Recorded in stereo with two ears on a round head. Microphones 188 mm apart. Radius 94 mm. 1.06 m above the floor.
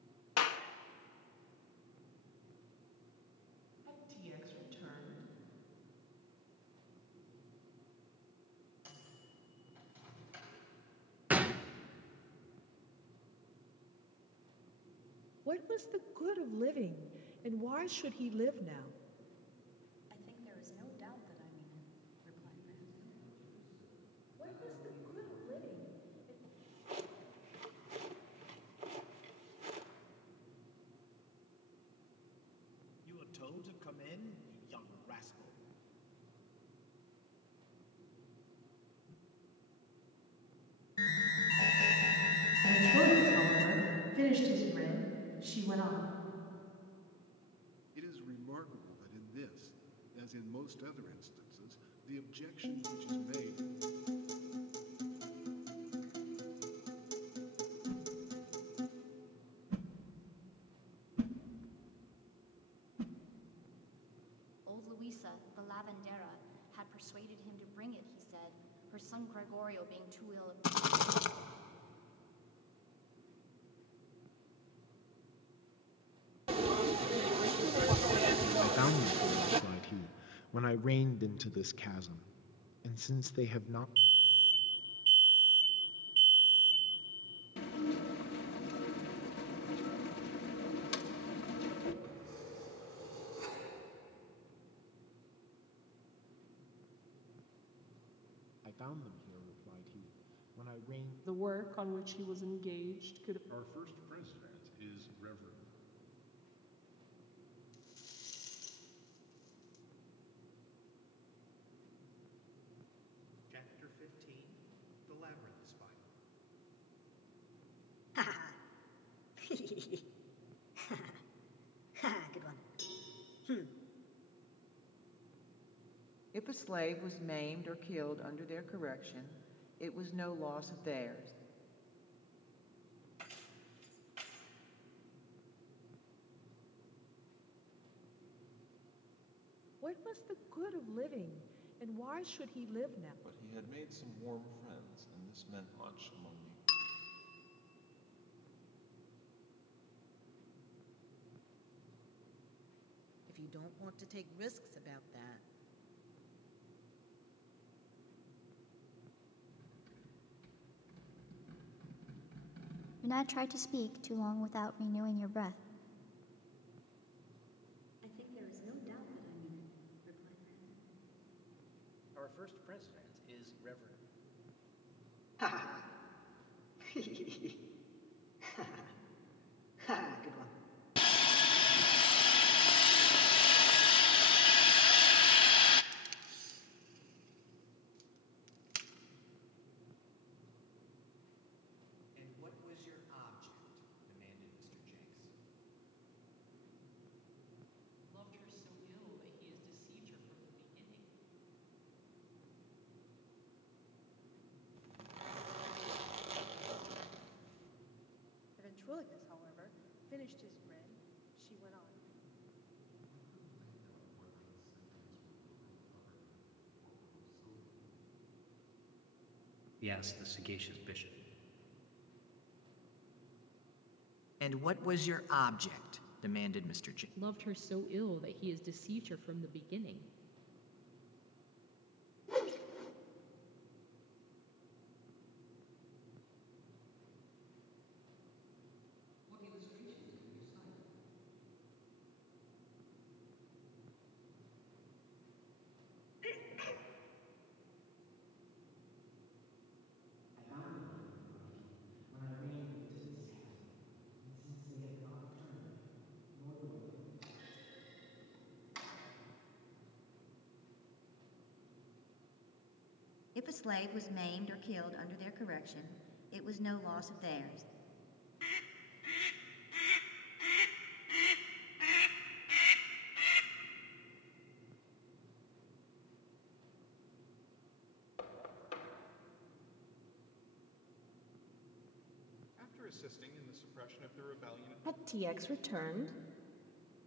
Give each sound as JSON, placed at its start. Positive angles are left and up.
{"t": 0.4, "sound": "a clap", "side_deg": 85, "distance_m": 1.0}
{"t": 3.9, "sound": "a woman speaking", "side_deg": -70, "distance_m": 7.5}
{"t": 8.8, "sound": "a microwave", "side_deg": -10, "distance_m": 5.5}
{"t": 11.3, "sound": "a gunshot", "side_deg": -10, "distance_m": 0.6}
{"t": 15.5, "sound": "a woman speaking", "side_deg": -40, "distance_m": 0.8}
{"t": 20.1, "sound": "a woman speaking", "side_deg": -20, "distance_m": 3.0}
{"t": 22.4, "sound": "a man speaking", "side_deg": -75, "distance_m": 5.5}
{"t": 24.4, "sound": "a woman speaking", "side_deg": 0, "distance_m": 4.5}
{"t": 26.4, "sound": "a drawer", "side_deg": -35, "distance_m": 1.3}
{"t": 33.0, "sound": "a man speaking", "side_deg": 35, "distance_m": 1.8}
{"t": 39.1, "sound": "a whoosh", "side_deg": -10, "distance_m": 2.5}
{"t": 41.0, "sound": "an alarm", "side_deg": 20, "distance_m": 5.5}
{"t": 42.6, "sound": "a woman speaking", "side_deg": -55, "distance_m": 9.0}
{"t": 48.0, "sound": "a man speaking", "side_deg": -75, "distance_m": 1.4}
{"t": 52.6, "sound": "a guitar", "side_deg": -20, "distance_m": 1.8}
{"t": 57.9, "sound": "a whoosh", "side_deg": -75, "distance_m": 1.5}
{"t": 64.7, "sound": "a woman speaking", "side_deg": -80, "distance_m": 1.6}
{"t": 70.6, "sound": "a rattle", "side_deg": 70, "distance_m": 1.0}
{"t": 76.5, "sound": "frying", "side_deg": -30, "distance_m": 0.8}
{"t": 78.6, "sound": "a man speaking", "side_deg": 60, "distance_m": 0.5}
{"t": 84.0, "sound": "a fire alarm", "side_deg": -50, "distance_m": 2.0}
{"t": 87.6, "sound": "dishes clattering", "side_deg": 55, "distance_m": 1.4}
{"t": 92.0, "sound": "keys jangling", "side_deg": -80, "distance_m": 6.0}
{"t": 98.6, "sound": "a man speaking", "side_deg": -25, "distance_m": 0.8}
{"t": 101.2, "sound": "a woman speaking", "side_deg": -20, "distance_m": 1.0}
{"t": 103.5, "sound": "a man speaking", "side_deg": -60, "distance_m": 1.9}
{"t": 107.7, "sound": "a rattle", "side_deg": 20, "distance_m": 1.6}
{"t": 113.5, "sound": "a man speaking", "side_deg": -50, "distance_m": 2.5}
{"t": 118.2, "sound": "laughter", "side_deg": 55, "distance_m": 0.8}
{"t": 122.8, "sound": "a cowbell", "side_deg": 15, "distance_m": 6.0}
{"t": 126.3, "sound": "a woman speaking", "side_deg": 10, "distance_m": 1.1}
{"t": 133.2, "sound": "keys jangling", "side_deg": -35, "distance_m": 2.5}
{"t": 139.8, "sound": "a woman speaking", "side_deg": -5, "distance_m": 0.7}
{"t": 143.2, "sound": "a man speaking", "side_deg": -30, "distance_m": 1.9}
{"t": 146.7, "sound": "a bell", "side_deg": 60, "distance_m": 2.5}
{"t": 153.3, "sound": "a woman speaking", "side_deg": -50, "distance_m": 0.7}
{"t": 159.5, "sound": "cutlery clinking", "side_deg": -55, "distance_m": 3.5}
{"t": 163.0, "sound": "a woman speaking", "side_deg": 15, "distance_m": 0.6}
{"t": 168.0, "sound": "a woman speaking", "side_deg": -65, "distance_m": 2.5}
{"t": 172.2, "sound": "a man speaking", "side_deg": 0, "distance_m": 1.7}
{"t": 175.4, "sound": "laughter", "side_deg": 5, "distance_m": 2.5}
{"t": 181.0, "sound": "sawing", "side_deg": 25, "distance_m": 0.6}
{"t": 185.9, "sound": "tape being pulled", "side_deg": -45, "distance_m": 0.8}
{"t": 192.2, "sound": "a man speaking", "side_deg": -40, "distance_m": 3.0}
{"t": 198.1, "sound": "a woman speaking", "side_deg": -50, "distance_m": 6.0}
{"t": 204.8, "sound": "a zipper", "side_deg": -30, "distance_m": 0.9}
{"t": 208.6, "sound": "a woman speaking", "side_deg": 0, "distance_m": 1.8}
{"t": 213.1, "sound": "a man speaking", "side_deg": -80, "distance_m": 8.0}
{"t": 219.8, "sound": "a man speaking", "side_deg": -60, "distance_m": 1.9}
{"t": 224.4, "sound": "a man speaking", "side_deg": 70, "distance_m": 0.8}
{"t": 227.2, "sound": "a woman speaking", "side_deg": -55, "distance_m": 0.5}
{"t": 232.3, "sound": "a whoosh", "side_deg": 0, "distance_m": 1.3}
{"t": 239.3, "sound": "a man speaking", "side_deg": -55, "distance_m": 8.5}
{"t": 246.2, "sound": "a sneeze", "side_deg": 50, "distance_m": 3.5}
{"t": 250.4, "sound": "a man speaking", "side_deg": -50, "distance_m": 9.5}
{"t": 257.2, "sound": "a clunk", "side_deg": -60, "distance_m": 8.5}
{"t": 263.4, "sound": "a woman speaking", "side_deg": 70, "distance_m": 1.4}
{"t": 268.4, "sound": "a scream", "side_deg": 25, "distance_m": 0.8}
{"t": 278.2, "sound": "knocking", "side_deg": 35, "distance_m": 2.5}
{"t": 282.6, "sound": "a man speaking", "side_deg": -5, "distance_m": 3.0}
{"t": 284.9, "sound": "a woman speaking", "side_deg": -15, "distance_m": 1.3}